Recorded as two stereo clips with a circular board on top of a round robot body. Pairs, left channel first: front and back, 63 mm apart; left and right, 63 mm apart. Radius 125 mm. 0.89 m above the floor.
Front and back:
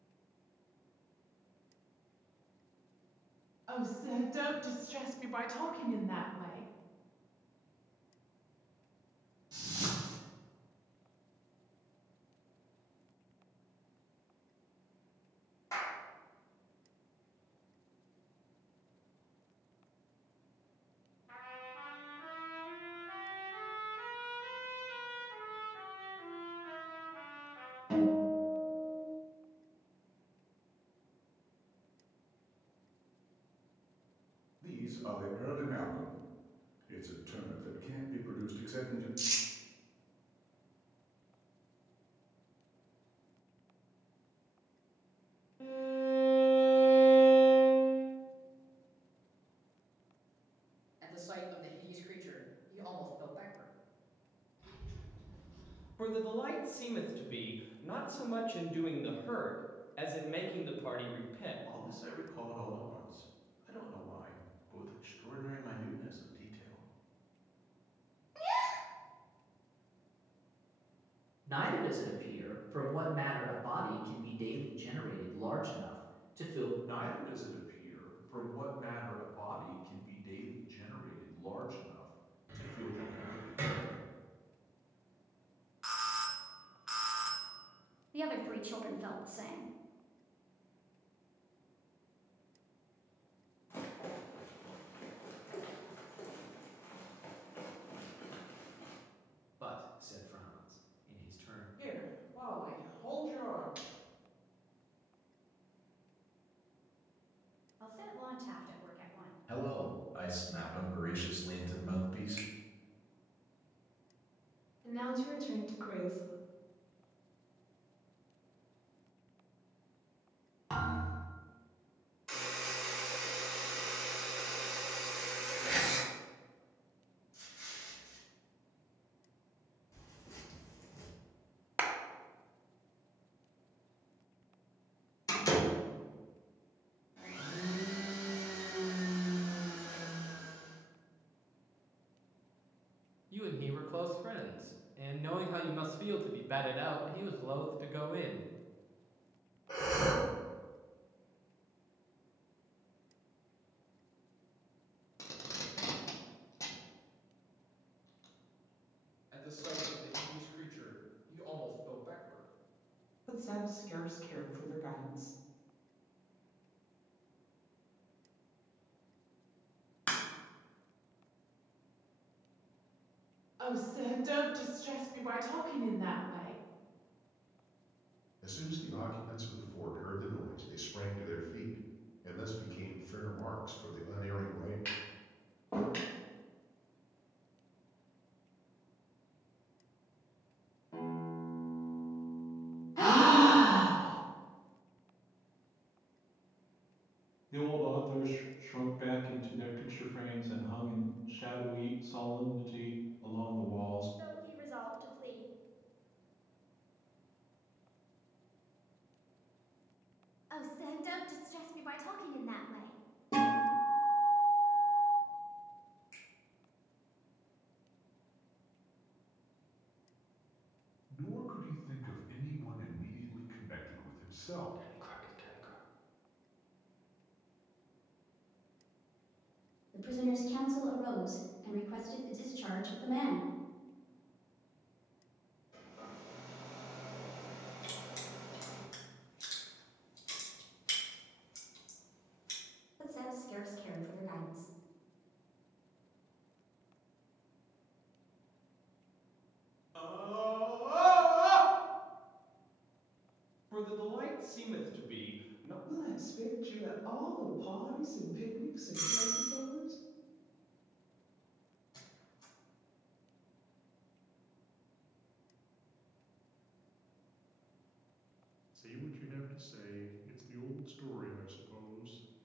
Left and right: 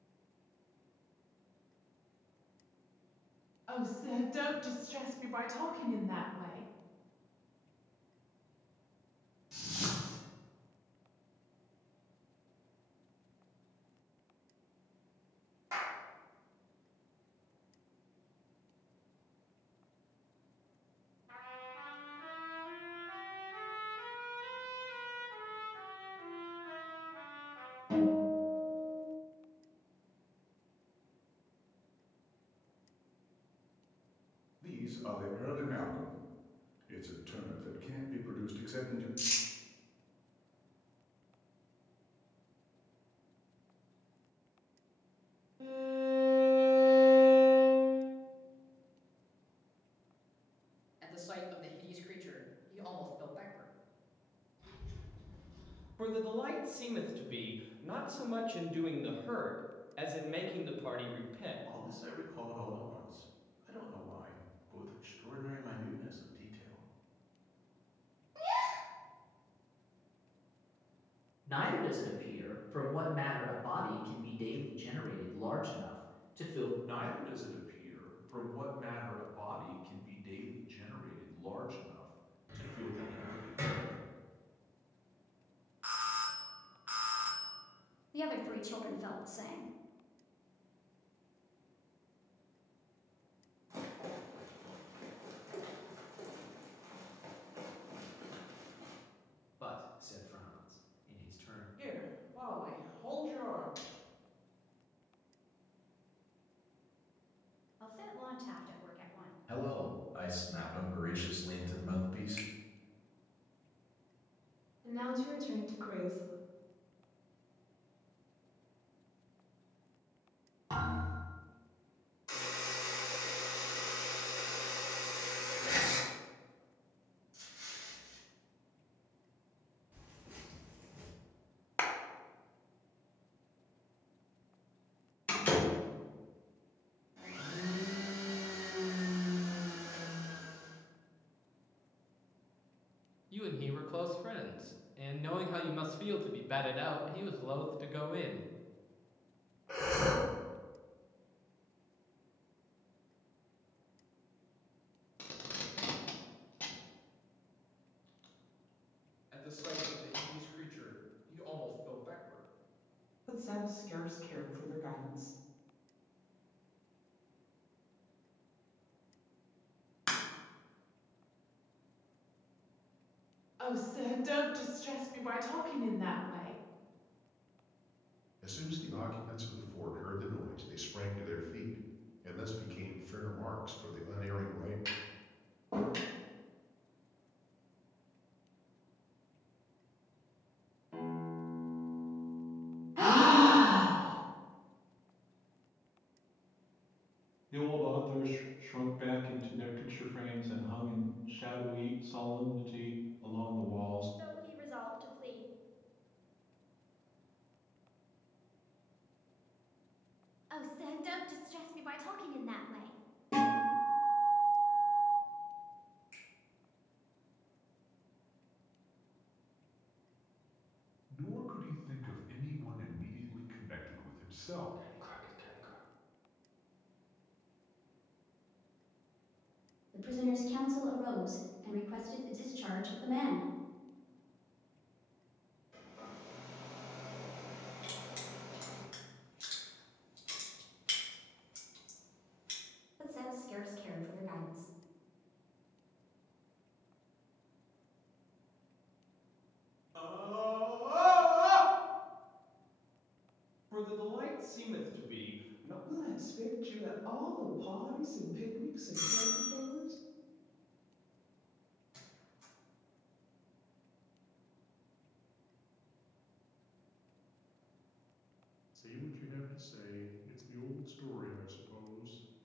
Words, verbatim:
Oh, sir, don't distress me by talking in that way. These are the Earl and Malcolm. It's a turnip that can't be produced except in Japan. At the sight of the hideous creature, he almost fell backward. For the delight seemeth to be not so much in doing the hurt as in making the party repent. All this I recalled all at once. I don't know why, but with extraordinary minuteness of detail. Neither does it appear from what matter a body can be daily generated large enough to fill. Neither does it appear from what matter a body can be daily generated large enough to fill the earth. The other three children felt the same. But, said Franz, in his turn, here, follow me. Hold your arm. I'll set lawn taft at work at one. Hello, I snap ungraciously into the mouthpiece. And now to return to Craig's. You and he were close friends, and knowing how you must feel to be batted out, he was loath to go in. At the sight of the hideous creature, he almost fell backward. But Sam scarce cared for their guidance. Oh, sir, don't distress me by talking in that way. As soon as the occupants of the fort heard the noise, they sprang to their feet, and thus became fair marks for the unerring rifle. The old authors sh shrunk back into their picture frames and hung in shadowy solemnity along the walls. So he resolved to flee. Oh, sir, don't distress me by talking in that way. Nor could he think of anyone immediately connected with himself. Danny Crockett, Danny Crockett. The prisoner's counsel arose and requested the discharge of the man. But Sam scarce cared for their guidance. Uh, for the delight seemeth to be not. Will that expect you at all of parties and picnics and turkey boards? Say what you have to say. It's the old story, I suppose.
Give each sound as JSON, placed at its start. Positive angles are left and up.
{"t": 3.7, "sound": "a woman speaking", "azimuth_deg": 155, "distance_m": 1.2}
{"t": 9.5, "sound": "a whoosh", "azimuth_deg": -175, "distance_m": 0.7}
{"t": 15.7, "sound": "a clap", "azimuth_deg": -45, "distance_m": 1.5}
{"t": 21.3, "sound": "a trumpet", "azimuth_deg": -75, "distance_m": 1.9}
{"t": 27.9, "sound": "a guitar", "azimuth_deg": -100, "distance_m": 1.6}
{"t": 34.6, "sound": "a man speaking", "azimuth_deg": 180, "distance_m": 1.4}
{"t": 39.2, "sound": "crumpling", "azimuth_deg": 160, "distance_m": 0.8}
{"t": 45.6, "sound": "a violin", "azimuth_deg": -65, "distance_m": 0.5}
{"t": 51.0, "sound": "a man speaking", "azimuth_deg": 180, "distance_m": 1.1}
{"t": 54.6, "sound": "a child speaking", "azimuth_deg": -65, "distance_m": 1.5}
{"t": 56.0, "sound": "a man speaking", "azimuth_deg": -35, "distance_m": 0.9}
{"t": 61.6, "sound": "a man speaking", "azimuth_deg": -50, "distance_m": 1.6}
{"t": 68.3, "sound": "a gasp", "azimuth_deg": -85, "distance_m": 0.5}
{"t": 71.5, "sound": "a man speaking", "azimuth_deg": 145, "distance_m": 0.9}
{"t": 76.8, "sound": "a man speaking", "azimuth_deg": -10, "distance_m": 1.4}
{"t": 82.5, "sound": "a cupboard door", "azimuth_deg": -130, "distance_m": 0.8}
{"t": 85.8, "sound": "a doorbell", "azimuth_deg": -105, "distance_m": 0.8}
{"t": 88.1, "sound": "a woman speaking", "azimuth_deg": 115, "distance_m": 0.7}
{"t": 93.7, "sound": "a rattle", "azimuth_deg": -55, "distance_m": 0.8}
{"t": 99.6, "sound": "a man speaking", "azimuth_deg": 130, "distance_m": 0.8}
{"t": 101.8, "sound": "a woman speaking", "azimuth_deg": -10, "distance_m": 1.2}
{"t": 103.8, "sound": "a splash", "azimuth_deg": 110, "distance_m": 0.8}
{"t": 107.8, "sound": "a woman speaking", "azimuth_deg": 150, "distance_m": 0.9}
{"t": 109.5, "sound": "a man speaking", "azimuth_deg": 40, "distance_m": 1.2}
{"t": 112.4, "sound": "a finger snap", "azimuth_deg": -170, "distance_m": 0.9}
{"t": 114.8, "sound": "a woman speaking", "azimuth_deg": -80, "distance_m": 1.6}
{"t": 120.7, "sound": "a thud", "azimuth_deg": -95, "distance_m": 0.8}
{"t": 122.3, "sound": "a buzzer", "azimuth_deg": 85, "distance_m": 1.1}
{"t": 127.3, "sound": "an explosion", "azimuth_deg": -45, "distance_m": 1.5}
{"t": 129.9, "sound": "tearing paper", "azimuth_deg": -30, "distance_m": 0.9}
{"t": 131.8, "sound": "a clap", "azimuth_deg": 130, "distance_m": 0.6}
{"t": 135.3, "sound": "a door slam", "azimuth_deg": 25, "distance_m": 0.8}
{"t": 137.2, "sound": "a blender", "azimuth_deg": -55, "distance_m": 1.5}
{"t": 143.3, "sound": "a man speaking", "azimuth_deg": 160, "distance_m": 0.7}
{"t": 149.7, "sound": "breathing", "azimuth_deg": 0, "distance_m": 0.5}
{"t": 155.2, "sound": "tape being pulled", "azimuth_deg": 30, "distance_m": 0.6}
{"t": 159.3, "sound": "a man speaking", "azimuth_deg": -175, "distance_m": 1.5}
{"t": 163.3, "sound": "a woman speaking", "azimuth_deg": 50, "distance_m": 1.1}
{"t": 170.1, "sound": "a crack", "azimuth_deg": 25, "distance_m": 0.9}
{"t": 173.6, "sound": "a woman speaking", "azimuth_deg": 175, "distance_m": 1.1}
{"t": 178.4, "sound": "a man speaking", "azimuth_deg": 0, "distance_m": 1.1}
{"t": 184.8, "sound": "tapping", "azimuth_deg": -70, "distance_m": 1.2}
{"t": 190.9, "sound": "a guitar", "azimuth_deg": -20, "distance_m": 0.9}
{"t": 193.0, "sound": "a gasp", "azimuth_deg": -40, "distance_m": 0.7}
{"t": 197.5, "sound": "a man speaking", "azimuth_deg": 25, "distance_m": 1.1}
{"t": 204.2, "sound": "a woman speaking", "azimuth_deg": -150, "distance_m": 0.8}
{"t": 210.5, "sound": "a woman speaking", "azimuth_deg": -25, "distance_m": 0.7}
{"t": 213.3, "sound": "a guitar", "azimuth_deg": 10, "distance_m": 0.5}
{"t": 216.1, "sound": "a finger snap", "azimuth_deg": -35, "distance_m": 1.6}
{"t": 221.1, "sound": "a man speaking", "azimuth_deg": 0, "distance_m": 0.7}
{"t": 224.8, "sound": "whispering", "azimuth_deg": -95, "distance_m": 1.4}
{"t": 229.9, "sound": "a woman speaking", "azimuth_deg": -40, "distance_m": 1.6}
{"t": 235.7, "sound": "a hair dryer", "azimuth_deg": 5, "distance_m": 1.0}
{"t": 237.8, "sound": "crushing", "azimuth_deg": -30, "distance_m": 1.7}
{"t": 243.0, "sound": "a woman speaking", "azimuth_deg": -25, "distance_m": 1.3}
{"t": 249.9, "sound": "a scream", "azimuth_deg": -80, "distance_m": 2.0}
{"t": 253.7, "sound": "a man speaking", "azimuth_deg": -110, "distance_m": 1.5}
{"t": 255.8, "sound": "a woman speaking", "azimuth_deg": -40, "distance_m": 1.6}
{"t": 258.9, "sound": "a doorbell", "azimuth_deg": -110, "distance_m": 1.5}
{"t": 261.9, "sound": "a squeak", "azimuth_deg": -15, "distance_m": 1.4}
{"t": 268.8, "sound": "a man speaking", "azimuth_deg": 105, "distance_m": 0.7}